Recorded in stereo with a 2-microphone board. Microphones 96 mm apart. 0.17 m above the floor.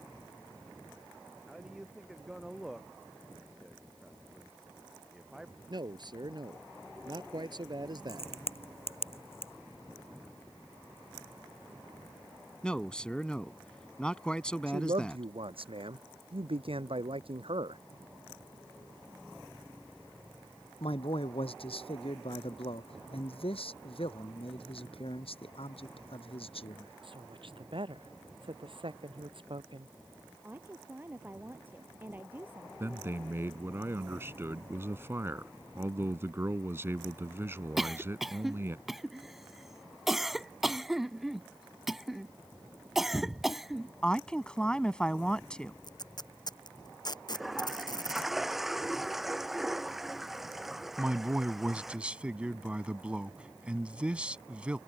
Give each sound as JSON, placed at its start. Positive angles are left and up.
{"t": 1.5, "sound": "a man speaking", "side_deg": -5}
{"t": 5.7, "sound": "a man speaking", "side_deg": -50}
{"t": 8.1, "sound": "a crack", "side_deg": 75}
{"t": 12.6, "sound": "a man speaking", "side_deg": 10}
{"t": 14.7, "sound": "a man speaking", "side_deg": -65}
{"t": 20.8, "sound": "a man speaking", "side_deg": 75}
{"t": 27.0, "sound": "a woman speaking", "side_deg": -60}
{"t": 30.4, "sound": "a woman speaking", "side_deg": -20}
{"t": 32.8, "sound": "a man speaking", "side_deg": -25}
{"t": 37.8, "sound": "a cough", "side_deg": -5}
{"t": 44.0, "sound": "a woman speaking", "side_deg": 10}
{"t": 45.8, "sound": "tape being pulled", "side_deg": 45}
{"t": 47.3, "sound": "a toilet flushing", "side_deg": 0}
{"t": 51.0, "sound": "a man speaking", "side_deg": -10}